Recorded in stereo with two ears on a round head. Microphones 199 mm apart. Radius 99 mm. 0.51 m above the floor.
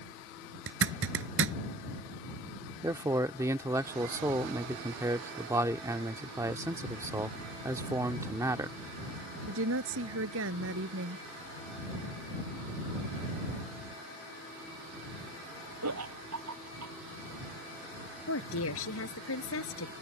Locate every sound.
0.7 s a zipper: 60° right (ahead or behind)
2.8 s a man speaking: 15° right (ahead or behind)
9.5 s a woman speaking: 65° right (ahead or behind)
15.8 s laughter: 80° right
18.3 s a woman speaking: 65° left (ahead or behind)